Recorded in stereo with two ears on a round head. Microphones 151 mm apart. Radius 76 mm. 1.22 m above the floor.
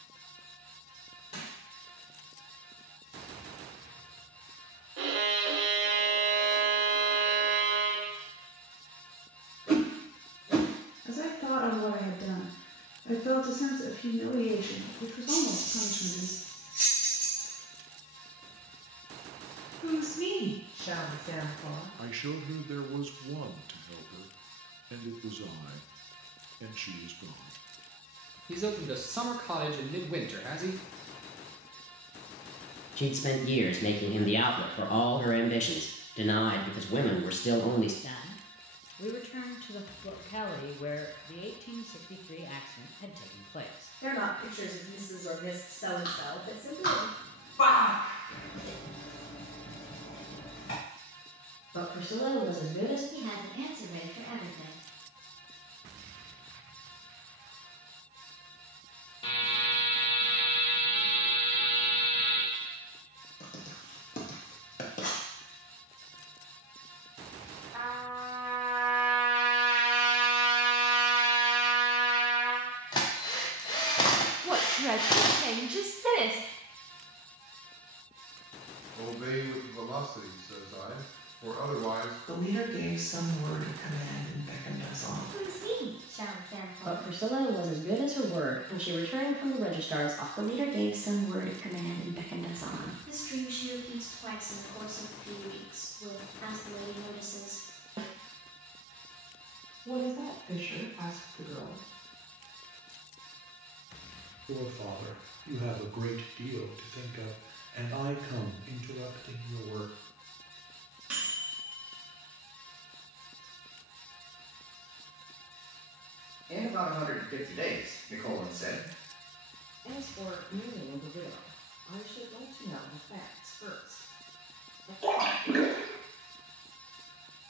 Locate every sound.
1.3 s crushing: 40° left (ahead or behind), 2 m
5.0 s a violin: 75° right (ahead or behind), 0.5 m
9.7 s a whoosh: centre (ahead or behind), 2 m
11.1 s a woman speaking: 45° left (ahead or behind), 0.9 m
15.3 s keys jangling: 10° left (ahead or behind), 1.6 m
19.8 s a woman speaking: 40° left (ahead or behind), 1.1 m
22.0 s a man speaking: 85° right, 0.5 m
28.5 s a man speaking: 5° right (ahead or behind), 0.7 m
33.0 s a man speaking: 40° left (ahead or behind), 0.6 m
38.0 s a man speaking: 40° left (ahead or behind), 0.6 m
44.0 s a woman speaking: 55° left (ahead or behind), 1.7 m
46.0 s a clap: 55° left (ahead or behind), 1.4 m
47.6 s a shout: 90° left, 1.4 m
51.7 s a woman speaking: 75° left (ahead or behind), 1.4 m
53.1 s a woman speaking: 30° right (ahead or behind), 1.5 m
59.2 s a buzzer: 30° left (ahead or behind), 1.0 m
63.4 s writing: 50° left (ahead or behind), 0.8 m
67.7 s a trumpet: 10° right (ahead or behind), 1.2 m
72.9 s a drill: 25° left (ahead or behind), 0.7 m
74.4 s a woman speaking: 5° right (ahead or behind), 0.5 m
79.0 s a man speaking: centre (ahead or behind), 2 m
82.3 s a woman speaking: 25° left (ahead or behind), 1.8 m
85.3 s a woman speaking: 20° right (ahead or behind), 1.2 m
86.8 s a woman speaking: 5° right (ahead or behind), 1.1 m
90.4 s a woman speaking: 10° right (ahead or behind), 1.0 m
93.1 s a woman speaking: 15° left (ahead or behind), 2 m
98.0 s a snare drum: 30° right (ahead or behind), 0.7 m
99.8 s a woman speaking: 5° right (ahead or behind), 2 m
104.5 s a man speaking: 45° right (ahead or behind), 0.9 m
111.1 s a microwave: 10° right (ahead or behind), 1.0 m
116.5 s a man speaking: 5° right (ahead or behind), 2.5 m
119.8 s a woman speaking: 25° left (ahead or behind), 2.5 m
125.0 s a splash: centre (ahead or behind), 1.1 m